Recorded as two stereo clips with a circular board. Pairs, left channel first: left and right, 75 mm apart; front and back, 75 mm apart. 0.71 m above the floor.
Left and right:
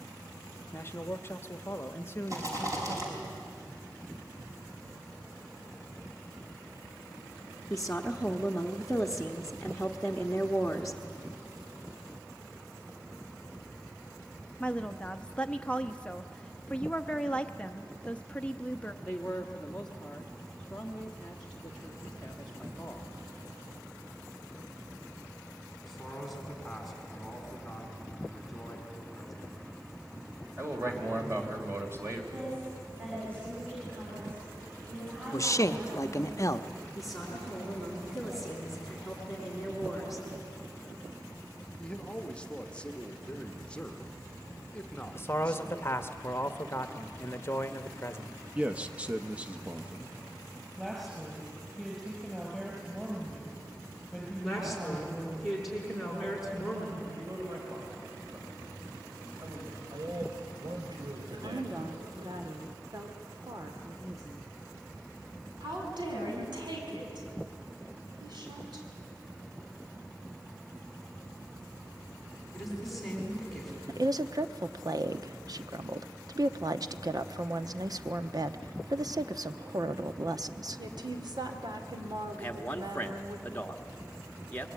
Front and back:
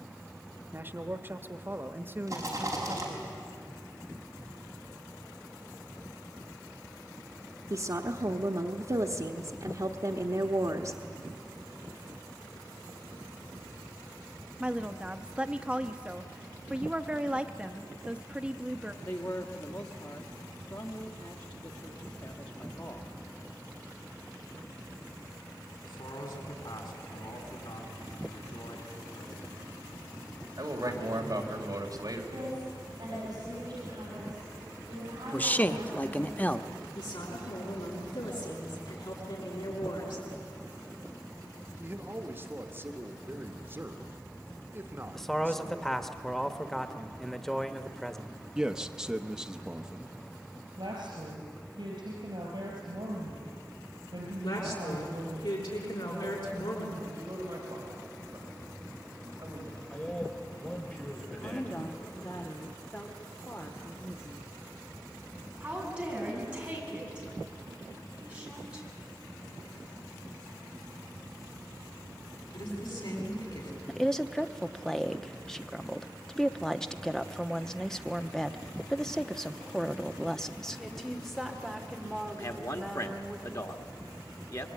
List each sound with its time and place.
0.7 s a man speaking: 135° left, 1.0 m
2.3 s a rattle: 130° right, 5 m
7.7 s a woman speaking: 170° left, 1.1 m
14.6 s a woman speaking: 135° left, 0.8 m
19.0 s a man speaking: 10° left, 1.7 m
25.8 s a man speaking: 5° left, 5.5 m
30.6 s a man speaking: 145° right, 3.5 m
32.3 s a woman speaking: 150° right, 6 m
35.3 s a man speaking: 60° left, 0.9 m
37.0 s a woman speaking: straight ahead, 6.5 m
41.8 s a man speaking: 155° left, 1.2 m
45.1 s a man speaking: 85° left, 1.1 m
48.5 s a man speaking: 115° right, 1.0 m
50.8 s a woman speaking: 175° right, 4.5 m
54.4 s a woman speaking: straight ahead, 7 m
57.0 s a man speaking: 135° right, 4 m
59.9 s a man speaking: 70° right, 3 m
61.3 s a woman speaking: 60° right, 1.9 m
65.6 s a woman speaking: 105° right, 6.5 m
72.5 s a woman speaking: straight ahead, 7 m
73.9 s a woman speaking: 85° right, 0.9 m
80.8 s a woman speaking: 85° right, 2.5 m
82.4 s a man speaking: 30° left, 1.6 m